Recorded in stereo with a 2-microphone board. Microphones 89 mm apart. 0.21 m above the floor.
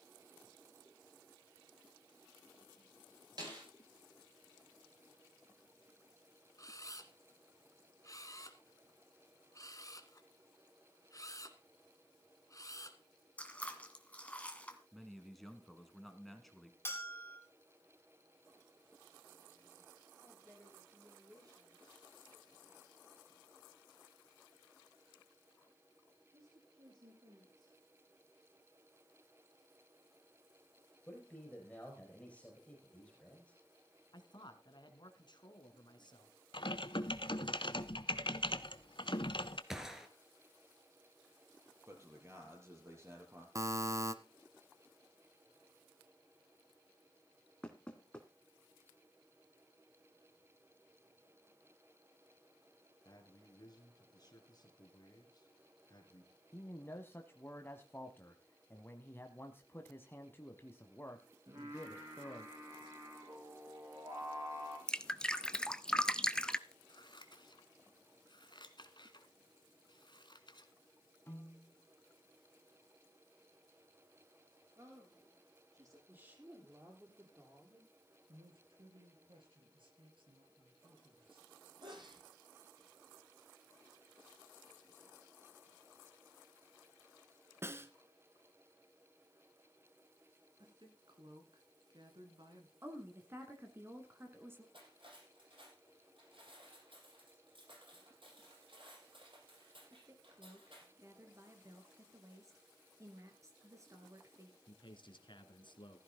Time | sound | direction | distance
3.4 | a snare drum | 50° right (ahead or behind) | 9 m
6.6 | a camera shutter | 40° left (ahead or behind) | 1.6 m
13.4 | chewing | 15° left (ahead or behind) | 1.9 m
14.9 | a man speaking | centre (ahead or behind) | 1.7 m
16.9 | a bell | 25° left (ahead or behind) | 3 m
20.2 | a woman speaking | 40° right (ahead or behind) | 9 m
26.3 | a woman speaking | 60° right (ahead or behind) | 4.5 m
31.1 | a man speaking | 15° left (ahead or behind) | 4.5 m
34.1 | a man speaking | 55° left (ahead or behind) | 2 m
36.5 | typing on a keyboard | 65° left (ahead or behind) | 0.8 m
39.7 | a gunshot | 5° right (ahead or behind) | 1.9 m
41.9 | a man speaking | 30° right (ahead or behind) | 4.5 m
43.5 | a buzzer | 35° right (ahead or behind) | 0.9 m
47.6 | knocking | 10° left (ahead or behind) | 2 m
53.0 | a man speaking | 45° left (ahead or behind) | 2.5 m
56.5 | a man speaking | 25° left (ahead or behind) | 1.2 m
61.5 | singing | 45° right (ahead or behind) | 5 m
64.9 | dripping | 10° left (ahead or behind) | 0.6 m
66.9 | scissors | 55° left (ahead or behind) | 1.5 m
71.3 | a piano | 25° left (ahead or behind) | 2 m
74.8 | a man speaking | 45° right (ahead or behind) | 9.5 m
76.1 | a woman speaking | 25° right (ahead or behind) | 6.5 m
78.3 | a man speaking | 70° right (ahead or behind) | 5 m
81.8 | a sneeze | 60° right (ahead or behind) | 7 m
87.6 | a snare drum | 25° right (ahead or behind) | 1.1 m
90.6 | a woman speaking | 60° right (ahead or behind) | 3 m
92.8 | a woman speaking | 25° right (ahead or behind) | 1.9 m
94.7 | cutlery clinking | 70° right (ahead or behind) | 5 m
99.9 | a woman speaking | 35° right (ahead or behind) | 4 m
104.7 | a man speaking | 60° left (ahead or behind) | 2.5 m